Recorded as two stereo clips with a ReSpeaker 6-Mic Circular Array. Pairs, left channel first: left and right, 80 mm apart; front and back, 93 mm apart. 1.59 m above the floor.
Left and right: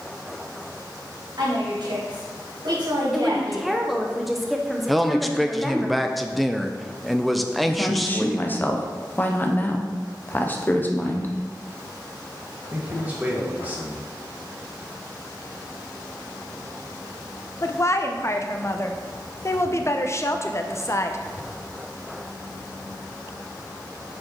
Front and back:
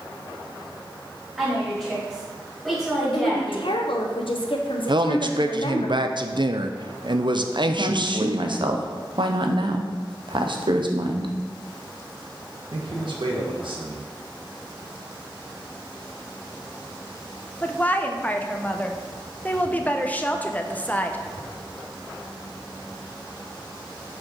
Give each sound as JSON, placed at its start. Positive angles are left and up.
{"t": 1.4, "sound": "a woman speaking", "azimuth_deg": -95, "distance_m": 3.0}
{"t": 3.1, "sound": "a woman speaking", "azimuth_deg": 0, "distance_m": 1.0}
{"t": 4.9, "sound": "a man speaking", "azimuth_deg": 180, "distance_m": 0.5}
{"t": 7.7, "sound": "a woman speaking", "azimuth_deg": 155, "distance_m": 0.8}
{"t": 12.7, "sound": "a man speaking", "azimuth_deg": -160, "distance_m": 1.7}
{"t": 17.6, "sound": "a woman speaking", "azimuth_deg": 65, "distance_m": 0.6}